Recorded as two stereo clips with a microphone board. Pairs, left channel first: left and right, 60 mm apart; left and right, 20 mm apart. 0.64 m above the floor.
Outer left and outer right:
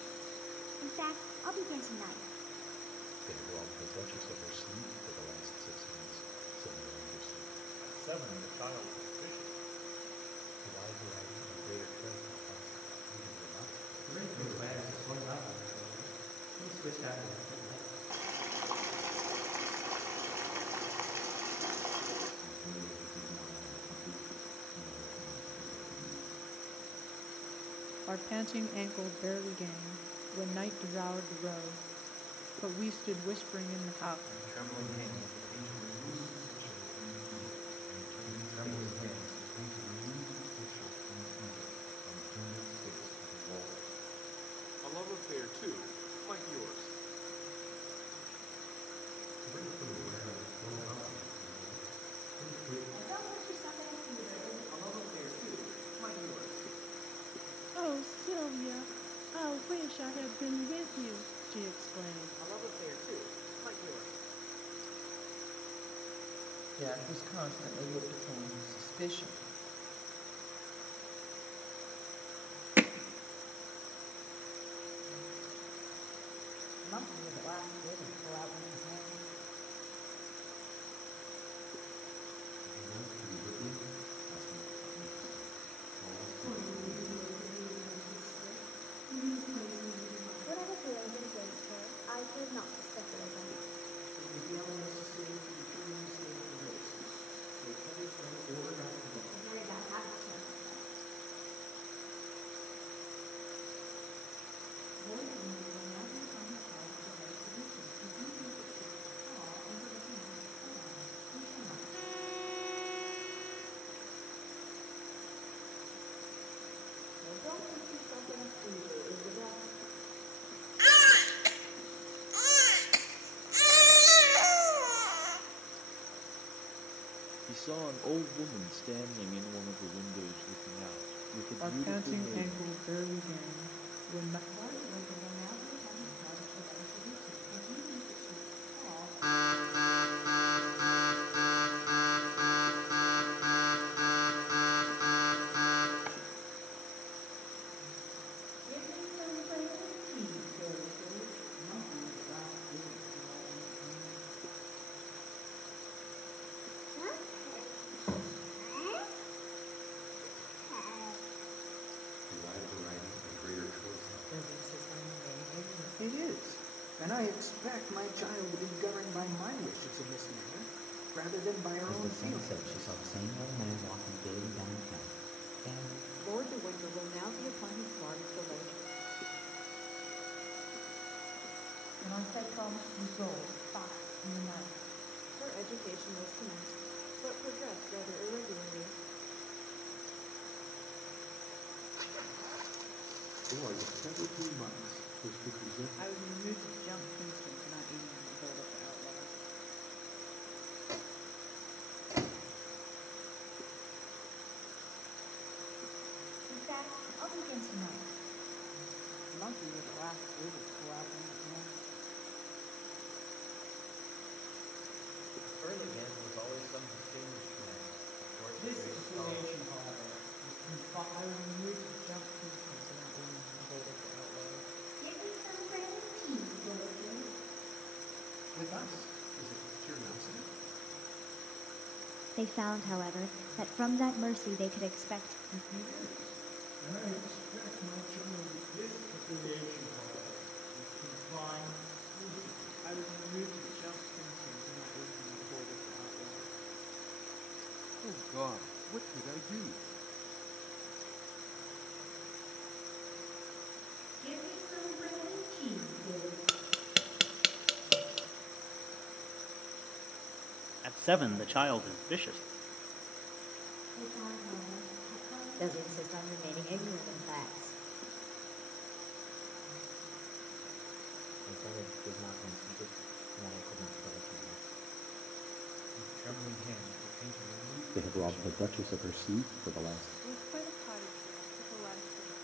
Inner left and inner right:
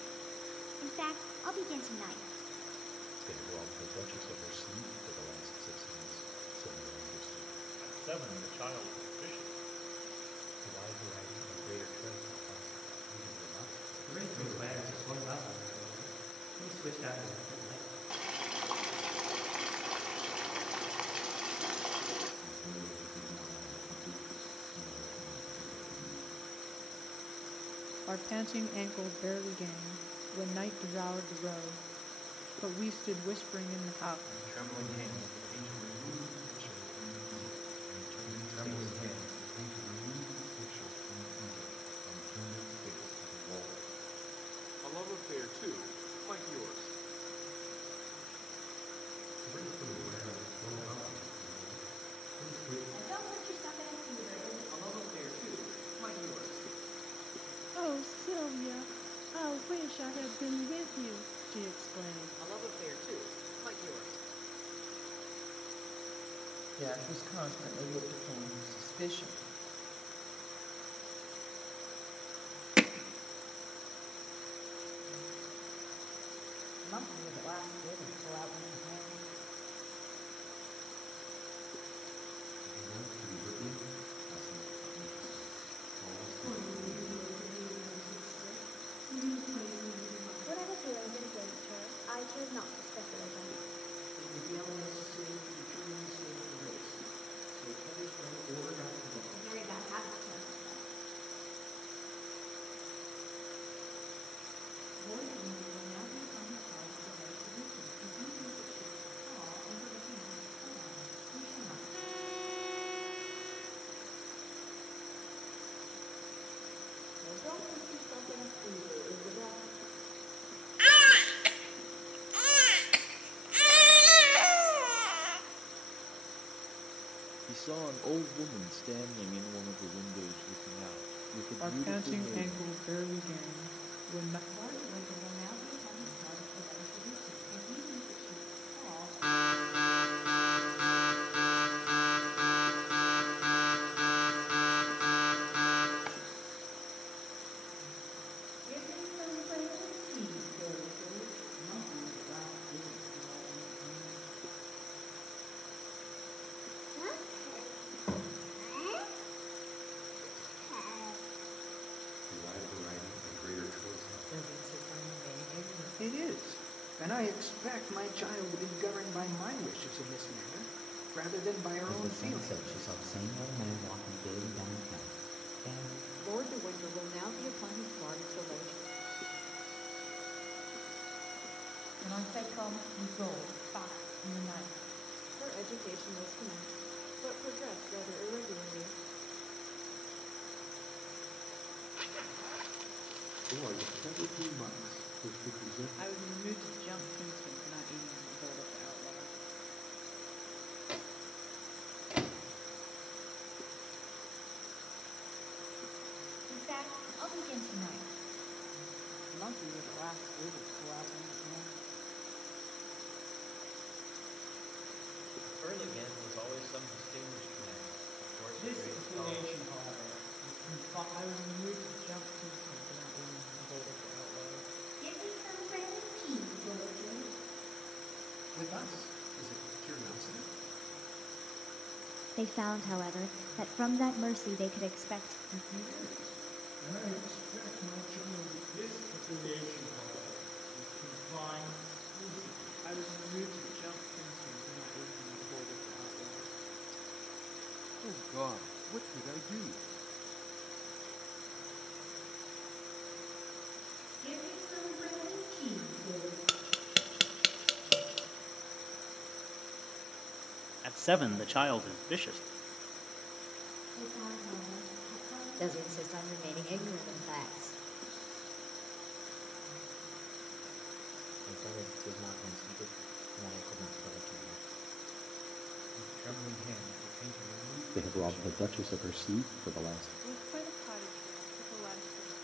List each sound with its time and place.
0.8 s a woman speaking: 50° right (ahead or behind), 1.3 m
3.3 s a man speaking: 15° left (ahead or behind), 2.5 m
7.8 s a man speaking: 70° right (ahead or behind), 3 m
10.6 s a man speaking: 60° left (ahead or behind), 2 m
14.1 s a man speaking: 75° right (ahead or behind), 6.5 m
18.1 s boiling: 45° right (ahead or behind), 2.0 m
22.4 s a man speaking: 80° right, 5.5 m
28.1 s a woman speaking: 5° right (ahead or behind), 0.8 m
34.3 s a man speaking: 35° left (ahead or behind), 4.5 m
38.3 s a man speaking: 75° right (ahead or behind), 3 m
44.8 s a man speaking: 10° left (ahead or behind), 1.5 m
49.5 s a man speaking: 45° right (ahead or behind), 7.5 m
52.9 s a woman speaking: 80° right, 6.5 m
54.7 s a man speaking: 45° right (ahead or behind), 6.5 m
57.8 s a woman speaking: 10° right (ahead or behind), 0.7 m
62.4 s a man speaking: 55° right (ahead or behind), 2 m
66.8 s a woman speaking: 15° right (ahead or behind), 3 m
72.8 s hammering: 35° right (ahead or behind), 0.7 m
76.8 s a woman speaking: 35° left (ahead or behind), 3 m
82.7 s a man speaking: 85° right, 6.5 m
86.3 s a woman speaking: 60° right (ahead or behind), 9 m
90.5 s a woman speaking: 55° left (ahead or behind), 2.5 m
94.2 s a man speaking: 60° right (ahead or behind), 8 m
99.3 s a woman speaking: 80° right, 5.5 m
105.0 s a woman speaking: 75° right (ahead or behind), 6 m
111.9 s a violin: 30° left (ahead or behind), 1.2 m
117.2 s a woman speaking: 50° right (ahead or behind), 3 m
120.8 s a baby crying: 75° right (ahead or behind), 1.2 m
127.5 s a man speaking: 5° right (ahead or behind), 0.5 m
131.6 s a woman speaking: 45° right (ahead or behind), 1.4 m
134.5 s a woman speaking: 75° right (ahead or behind), 4 m
139.2 s an alarm: 80° right, 7.5 m
146.1 s a drawer: 30° right (ahead or behind), 0.8 m
148.7 s a woman speaking: 55° right (ahead or behind), 3.5 m
151.6 s a woman speaking: 50° right (ahead or behind), 8 m
157.0 s a child speaking: 30° left (ahead or behind), 1.6 m
162.3 s a man speaking: 20° right (ahead or behind), 7.5 m
164.3 s a woman speaking: 40° left (ahead or behind), 2.5 m
166.0 s a man speaking: 60° right (ahead or behind), 1.5 m
171.8 s a man speaking: 10° right (ahead or behind), 3.5 m
176.2 s a woman speaking: 30° left (ahead or behind), 2.5 m
178.8 s a trumpet: 15° left (ahead or behind), 3 m
182.0 s a woman speaking: 75° left (ahead or behind), 3 m
185.4 s a woman speaking: centre (ahead or behind), 1.7 m
192.0 s a zipper: 75° right (ahead or behind), 1.5 m
193.5 s a man speaking: 10° right (ahead or behind), 2 m
196.0 s a woman speaking: 50° left (ahead or behind), 1.1 m
200.9 s a microwave: 60° right (ahead or behind), 0.9 m
206.5 s a woman speaking: 60° right (ahead or behind), 3 m
209.3 s a woman speaking: 25° left (ahead or behind), 1.3 m
215.4 s a man speaking: 50° left (ahead or behind), 3.5 m
218.6 s a man speaking: 45° right (ahead or behind), 4.5 m
221.1 s a woman speaking: 70° right (ahead or behind), 2.5 m
225.0 s a woman speaking: 60° right (ahead or behind), 8 m
228.6 s a man speaking: 20° right (ahead or behind), 4 m
232.4 s a woman speaking: 10° right (ahead or behind), 0.7 m
235.7 s a man speaking: 20° right (ahead or behind), 9.5 m
238.7 s a man speaking: 45° right (ahead or behind), 9.5 m
242.8 s a woman speaking: 30° right (ahead or behind), 1.4 m
248.0 s a man speaking: 15° right (ahead or behind), 0.7 m
254.2 s a woman speaking: 5° left (ahead or behind), 7 m
256.5 s tapping: 10° right (ahead or behind), 0.8 m
260.8 s a man speaking: 25° right (ahead or behind), 0.6 m
264.0 s a woman speaking: centre (ahead or behind), 5 m
265.6 s a woman speaking: 35° right (ahead or behind), 2 m
271.5 s a man speaking: 35° left (ahead or behind), 1.8 m
276.0 s a man speaking: 5° right (ahead or behind), 3 m
277.9 s a man speaking: 45° right (ahead or behind), 0.9 m
280.2 s a woman speaking: 30° left (ahead or behind), 1.4 m